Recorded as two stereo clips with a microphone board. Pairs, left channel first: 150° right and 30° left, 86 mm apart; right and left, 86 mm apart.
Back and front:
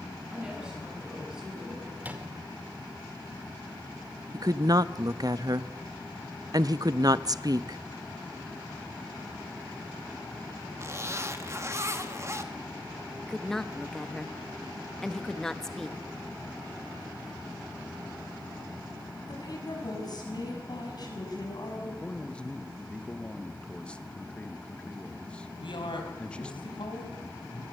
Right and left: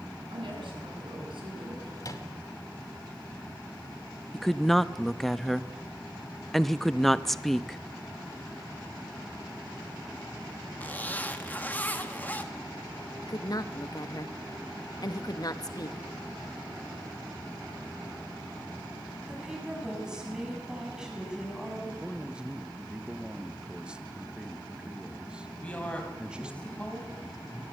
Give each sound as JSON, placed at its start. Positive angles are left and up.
{"t": 0.3, "sound": "a woman speaking", "azimuth_deg": 110, "distance_m": 7.5}
{"t": 2.0, "sound": "a microwave", "azimuth_deg": -40, "distance_m": 1.6}
{"t": 4.3, "sound": "a woman speaking", "azimuth_deg": 0, "distance_m": 0.7}
{"t": 10.8, "sound": "a zipper", "azimuth_deg": -20, "distance_m": 1.4}
{"t": 13.2, "sound": "a woman speaking", "azimuth_deg": -70, "distance_m": 1.3}
{"t": 19.3, "sound": "a woman speaking", "azimuth_deg": 175, "distance_m": 6.5}
{"t": 22.0, "sound": "a man speaking", "azimuth_deg": 150, "distance_m": 1.0}
{"t": 25.6, "sound": "a man speaking", "azimuth_deg": -165, "distance_m": 5.0}